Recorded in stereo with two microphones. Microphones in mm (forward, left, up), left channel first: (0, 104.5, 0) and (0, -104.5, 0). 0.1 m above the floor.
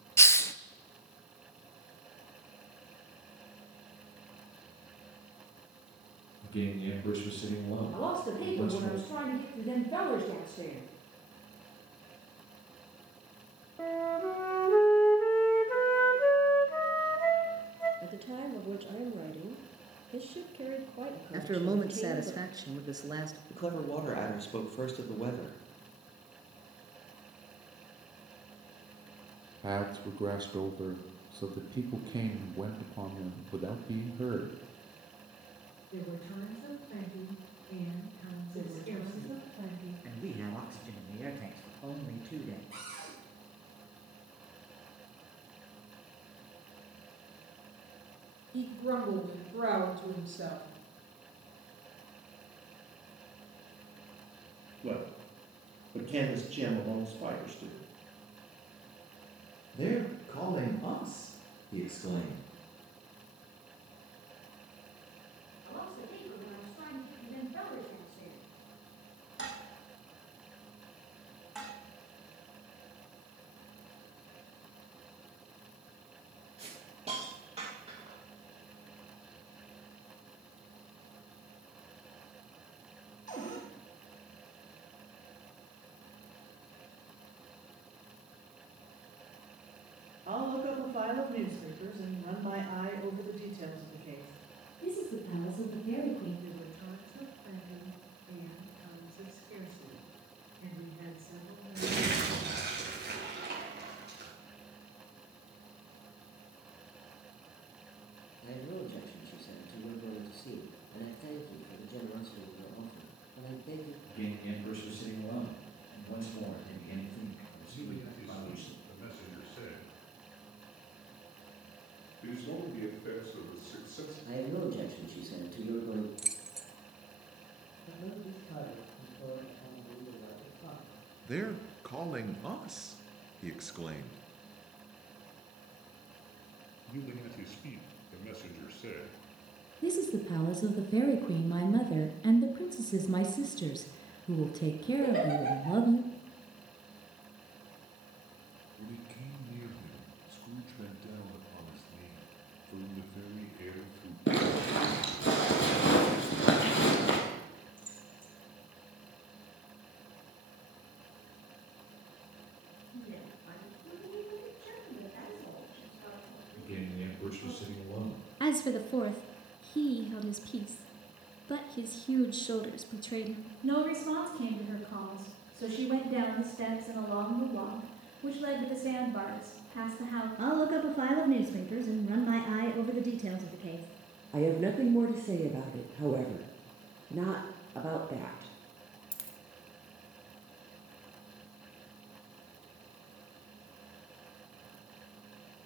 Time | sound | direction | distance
0.2 | a hiss | 15° left (ahead or behind) | 0.5 m
6.4 | a man speaking | 65° left (ahead or behind) | 4.5 m
7.9 | a woman speaking | 20° left (ahead or behind) | 2.5 m
13.8 | a flute | 10° left (ahead or behind) | 2 m
18.0 | a woman speaking | 30° right (ahead or behind) | 2 m
21.3 | a man speaking | 20° right (ahead or behind) | 1.2 m
23.5 | a man speaking | 30° left (ahead or behind) | 2.5 m
29.6 | a man speaking | 20° right (ahead or behind) | 2 m
35.9 | a woman speaking | 65° left (ahead or behind) | 9 m
38.5 | a woman speaking | 30° right (ahead or behind) | 4 m
40.0 | a man speaking | 5° right (ahead or behind) | 1.9 m
42.7 | a cupboard door | 75° left (ahead or behind) | 7 m
48.5 | a woman speaking | 65° right (ahead or behind) | 3.5 m
54.8 | a man speaking | 35° right (ahead or behind) | 3 m
59.7 | a man speaking | 25° left (ahead or behind) | 2.5 m
65.6 | a woman speaking | 80° left | 7.5 m
69.4 | dishes clattering | 65° left (ahead or behind) | 2.5 m
71.5 | dishes clattering | centre (ahead or behind) | 4.5 m
76.6 | a hiss | 30° right (ahead or behind) | 5.5 m
83.3 | a cupboard door | 40° left (ahead or behind) | 2.5 m
90.2 | a woman speaking | 40° right (ahead or behind) | 7.5 m
94.8 | a woman speaking | 65° left (ahead or behind) | 6.5 m
96.4 | a woman speaking | 70° right (ahead or behind) | 5 m
101.8 | crumpling | 50° right (ahead or behind) | 5.5 m
108.4 | a man speaking | 50° left (ahead or behind) | 3 m
114.0 | a man speaking | 75° left (ahead or behind) | 7 m
117.7 | a man speaking | 70° left (ahead or behind) | 8 m
122.2 | a man speaking | 75° left (ahead or behind) | 8.5 m
124.2 | a man speaking | 45° right (ahead or behind) | 4 m
126.2 | keys jangling | centre (ahead or behind) | 0.8 m
127.9 | a man speaking | 40° left (ahead or behind) | 3.5 m
131.2 | a man speaking | centre (ahead or behind) | 1.2 m
136.9 | a man speaking | 50° left (ahead or behind) | 2 m
139.8 | a woman speaking | 20° left (ahead or behind) | 1.6 m
145.0 | a giggle | 80° left | 8 m
148.8 | a man speaking | 55° right (ahead or behind) | 2.5 m
154.3 | a zipper | 65° left (ahead or behind) | 3 m
157.8 | keys jangling | 40° left (ahead or behind) | 2.5 m
162.9 | a woman speaking | 55° left (ahead or behind) | 7.5 m
166.6 | a man speaking | 30° left (ahead or behind) | 5 m
168.4 | a woman speaking | 20° left (ahead or behind) | 1.2 m
173.6 | a woman speaking | 75° right (ahead or behind) | 6 m
180.4 | a woman speaking | 35° right (ahead or behind) | 1.4 m
184.3 | a woman speaking | 10° right (ahead or behind) | 1.7 m
189.1 | a dropped coin | 70° left (ahead or behind) | 1.2 m